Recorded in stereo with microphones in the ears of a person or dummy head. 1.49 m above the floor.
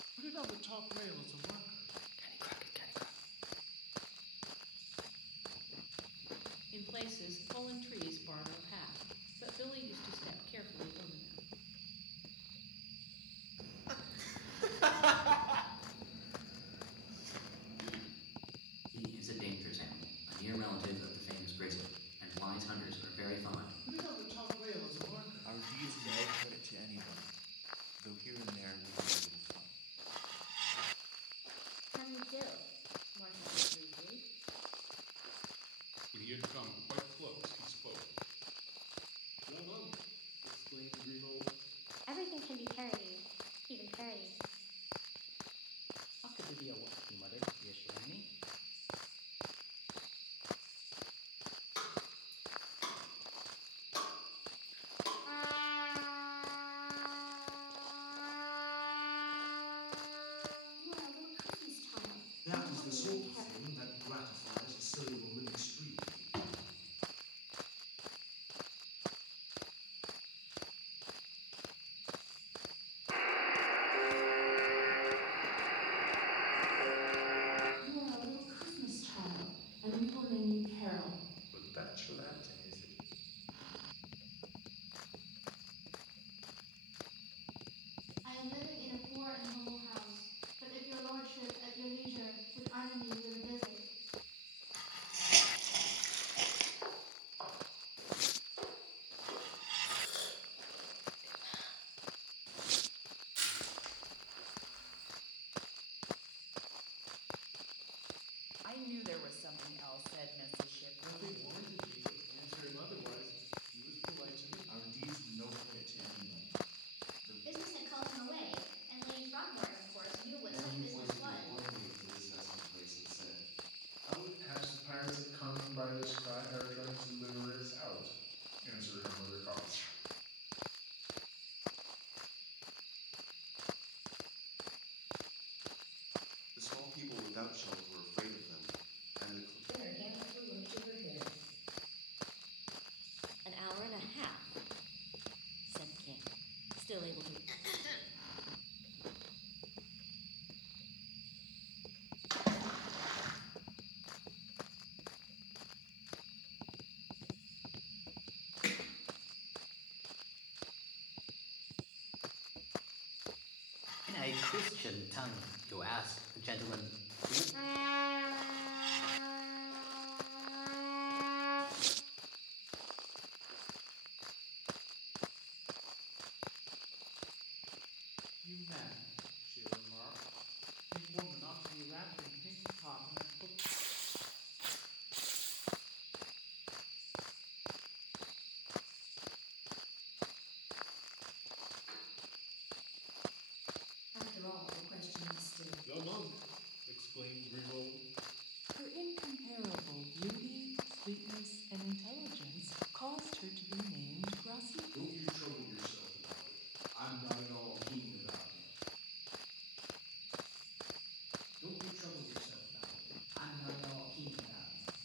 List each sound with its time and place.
0.2 s a man speaking: 10° left (ahead or behind), 0.6 m; by 1.9 s 75° right (ahead or behind), 1.6 m
2.2 s whispering: 55° left (ahead or behind), 0.5 m
6.7 s a woman speaking: 35° left (ahead or behind), 1.0 m
13.6 s laughter: 50° right (ahead or behind), 0.7 m
18.9 s a man speaking: 80° left, 1.4 m
23.9 s a man speaking: 5° right (ahead or behind), 2.5 m
25.4 s a man speaking: 40° right (ahead or behind), 0.7 m
32.0 s a woman speaking: 45° left (ahead or behind), 0.7 m
36.1 s a man speaking: 55° right (ahead or behind), 1.2 m
39.5 s a man speaking: 65° left (ahead or behind), 0.9 m
42.1 s a woman speaking: centre (ahead or behind), 0.9 m
46.2 s a man speaking: 40° left (ahead or behind), 0.5 m
51.8 s a pop: 25° left (ahead or behind), 1.9 m
55.2 s a trumpet: 20° left (ahead or behind), 1.0 m
60.8 s a woman speaking: 75° left (ahead or behind), 1.5 m
62.4 s a man speaking: 55° left (ahead or behind), 3.5 m
66.3 s a thud: centre (ahead or behind), 1.6 m
73.1 s a buzzer: 20° right (ahead or behind), 1.4 m
77.8 s a woman speaking: 80° right, 3.5 m
81.5 s a man speaking: 50° left (ahead or behind), 1.7 m
88.2 s a woman speaking: 30° right (ahead or behind), 2.5 m
94.7 s a hiss: 50° right (ahead or behind), 0.6 m
96.8 s footsteps: centre (ahead or behind), 1.7 m; by 99.5 s 60° right (ahead or behind), 4.5 m
99.8 s a gasp: 65° left (ahead or behind), 1.9 m
103.3 s crushing: 70° right (ahead or behind), 3.5 m
108.6 s a woman speaking: 50° right (ahead or behind), 0.9 m
111.0 s a man speaking: 70° right (ahead or behind), 1.7 m
114.7 s a man speaking: 50° right (ahead or behind), 2.0 m
117.5 s a woman speaking: 75° right (ahead or behind), 2.5 m
120.5 s a man speaking: 40° right (ahead or behind), 3 m
124.4 s a man speaking: 5° left (ahead or behind), 2.5 m
129.7 s a gunshot: 35° right (ahead or behind), 3.5 m
136.6 s a man speaking: 60° right (ahead or behind), 1.2 m
139.7 s a woman speaking: 75° right (ahead or behind), 4.5 m
143.4 s a woman speaking: 35° right (ahead or behind), 0.7 m
147.5 s throat clearing: 75° left (ahead or behind), 0.7 m
152.3 s a splash: 15° right (ahead or behind), 0.5 m
158.6 s hammering: 25° left (ahead or behind), 0.7 m
164.1 s a man speaking: 10° left (ahead or behind), 0.9 m
167.5 s a trumpet: 50° left (ahead or behind), 2.5 m
178.4 s a man speaking: 5° right (ahead or behind), 1.3 m
183.6 s tearing paper: 30° right (ahead or behind), 0.6 m
191.9 s a piano: 45° right (ahead or behind), 2.0 m
194.1 s a woman speaking: 55° left (ahead or behind), 2 m
195.8 s a man speaking: 35° left (ahead or behind), 1.4 m
198.8 s a woman speaking: 25° right (ahead or behind), 0.9 m
204.9 s a man speaking: 70° right (ahead or behind), 2.5 m
211.6 s a man speaking: 45° right (ahead or behind), 2 m